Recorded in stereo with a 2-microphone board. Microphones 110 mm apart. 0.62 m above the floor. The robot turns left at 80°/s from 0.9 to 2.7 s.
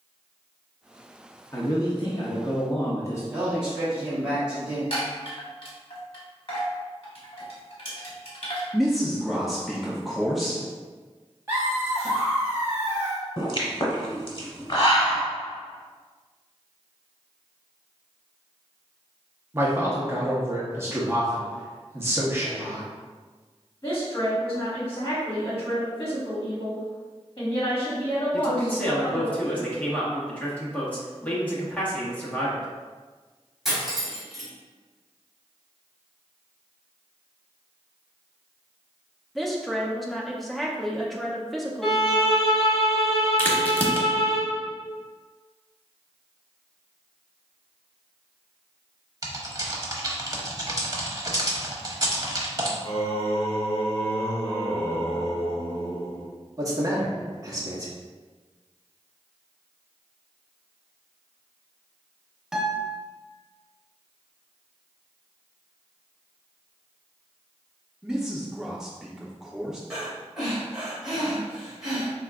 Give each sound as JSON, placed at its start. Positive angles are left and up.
{"t": 1.5, "sound": "a man speaking", "azimuth_deg": 135, "distance_m": 0.7}
{"t": 3.3, "sound": "a man speaking", "side_deg": -10, "distance_m": 1.5}
{"t": 4.9, "sound": "a chime", "side_deg": 50, "distance_m": 1.3}
{"t": 8.7, "sound": "a man speaking", "side_deg": 0, "distance_m": 0.6}
{"t": 11.5, "sound": "laughter", "side_deg": -25, "distance_m": 0.7}
{"t": 13.4, "sound": "a pop", "side_deg": 50, "distance_m": 1.1}
{"t": 19.5, "sound": "a man speaking", "side_deg": -20, "distance_m": 0.7}
{"t": 23.8, "sound": "a woman speaking", "side_deg": 45, "distance_m": 1.4}
{"t": 28.3, "sound": "a man speaking", "side_deg": 15, "distance_m": 0.9}
{"t": 33.6, "sound": "cutlery clinking", "side_deg": 0, "distance_m": 1.8}
{"t": 39.4, "sound": "a woman speaking", "side_deg": 0, "distance_m": 0.6}
{"t": 41.8, "sound": "a violin", "side_deg": 5, "distance_m": 1.4}
{"t": 43.4, "sound": "a crack", "side_deg": 20, "distance_m": 0.7}
{"t": 49.2, "sound": "typing on a keyboard", "side_deg": -35, "distance_m": 0.7}
{"t": 52.8, "sound": "singing", "side_deg": 65, "distance_m": 0.8}
{"t": 56.6, "sound": "a man speaking", "side_deg": -30, "distance_m": 0.9}
{"t": 62.5, "sound": "a guitar", "side_deg": -5, "distance_m": 0.7}
{"t": 68.0, "sound": "a man speaking", "side_deg": -5, "distance_m": 0.5}
{"t": 69.9, "sound": "breathing", "side_deg": -5, "distance_m": 1.8}